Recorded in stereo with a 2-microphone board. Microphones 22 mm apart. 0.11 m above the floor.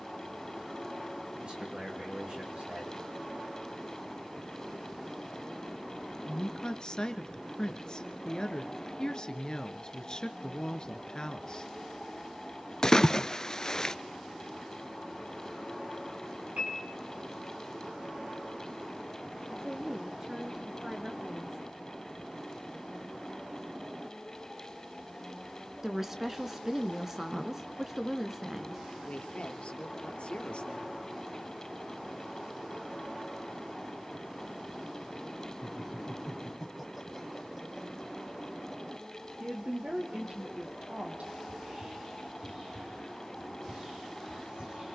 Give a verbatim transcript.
mister Blair barely shook his head. When he caught sight of the prince, he uttered piercing yells which shook the walls of the palace. Okay, you return to the five uplands. There were special spinning wheel songs, which the women sang. Wei Fei spoke quite seriously. He had been very intimate with Paul.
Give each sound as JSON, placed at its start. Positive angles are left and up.
{"t": 1.4, "sound": "a man speaking", "side_deg": -45, "distance_m": 7.0}
{"t": 6.3, "sound": "a woman speaking", "side_deg": 35, "distance_m": 1.5}
{"t": 12.8, "sound": "a splash", "side_deg": 30, "distance_m": 0.7}
{"t": 16.6, "sound": "a piano", "side_deg": -80, "distance_m": 8.5}
{"t": 19.5, "sound": "a woman speaking", "side_deg": -25, "distance_m": 1.8}
{"t": 25.8, "sound": "a woman speaking", "side_deg": -15, "distance_m": 1.2}
{"t": 28.9, "sound": "a woman speaking", "side_deg": 55, "distance_m": 3.0}
{"t": 35.6, "sound": "laughter", "side_deg": -5, "distance_m": 5.5}
{"t": 39.4, "sound": "a woman speaking", "side_deg": -70, "distance_m": 4.5}
{"t": 41.4, "sound": "whispering", "side_deg": -60, "distance_m": 5.5}